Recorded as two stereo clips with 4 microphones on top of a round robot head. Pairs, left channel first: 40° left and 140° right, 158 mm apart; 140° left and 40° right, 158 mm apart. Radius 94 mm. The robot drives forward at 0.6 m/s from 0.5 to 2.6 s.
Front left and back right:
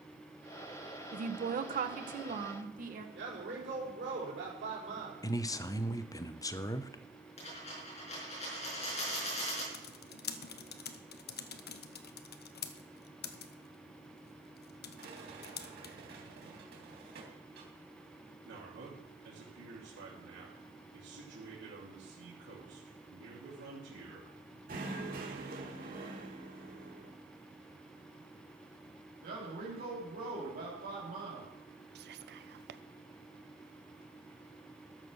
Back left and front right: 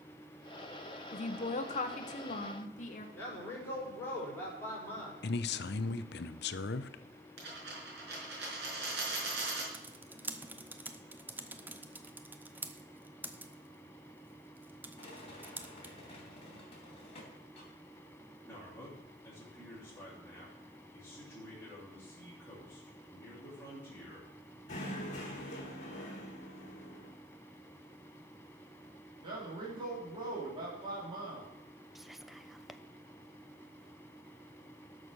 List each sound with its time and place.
1.1 s a woman speaking: 175° right, 0.8 m; by 3.0 s straight behind, 1.7 m
3.1 s a man speaking: 145° right, 4.5 m
5.2 s a man speaking: 110° left, 0.6 m
7.4 s a dropped coin: 15° right, 5 m
9.7 s typing on a keyboard: 35° left, 0.8 m
15.0 s a rattle: 165° right, 3.5 m
18.4 s a man speaking: 145° right, 3.5 m
24.7 s knocking: 175° right, 3 m
29.2 s a man speaking: 105° right, 3 m
31.9 s whispering: 130° right, 0.8 m